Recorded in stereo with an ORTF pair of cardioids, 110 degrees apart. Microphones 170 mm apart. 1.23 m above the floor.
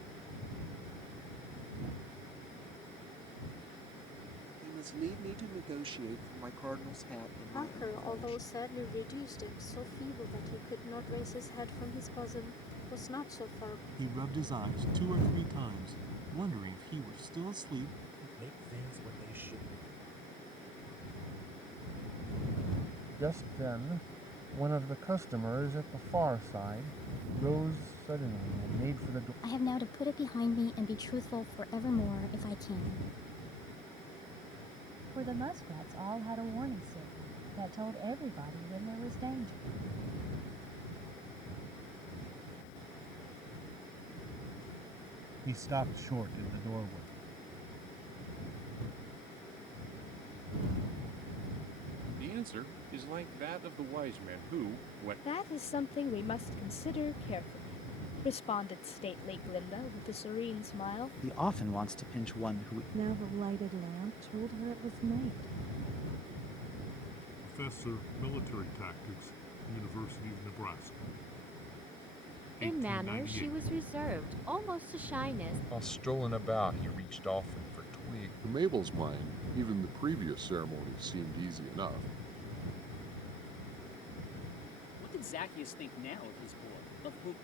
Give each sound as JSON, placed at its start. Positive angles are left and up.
{"t": 4.6, "sound": "a woman speaking", "azimuth_deg": -55}
{"t": 7.5, "sound": "a woman speaking", "azimuth_deg": 25}
{"t": 14.0, "sound": "a man speaking", "azimuth_deg": -25}
{"t": 18.4, "sound": "a man speaking", "azimuth_deg": -15}
{"t": 23.2, "sound": "a man speaking", "azimuth_deg": -20}
{"t": 29.4, "sound": "a woman speaking", "azimuth_deg": 25}
{"t": 35.1, "sound": "a woman speaking", "azimuth_deg": -25}
{"t": 45.5, "sound": "a man speaking", "azimuth_deg": -20}
{"t": 52.2, "sound": "a man speaking", "azimuth_deg": -60}
{"t": 55.2, "sound": "a woman speaking", "azimuth_deg": 35}
{"t": 61.2, "sound": "a man speaking", "azimuth_deg": 5}
{"t": 62.9, "sound": "a woman speaking", "azimuth_deg": -40}
{"t": 67.4, "sound": "a man speaking", "azimuth_deg": 15}
{"t": 72.6, "sound": "a woman speaking", "azimuth_deg": -10}
{"t": 75.7, "sound": "a man speaking", "azimuth_deg": 5}
{"t": 78.4, "sound": "a man speaking", "azimuth_deg": -25}
{"t": 85.0, "sound": "a man speaking", "azimuth_deg": 60}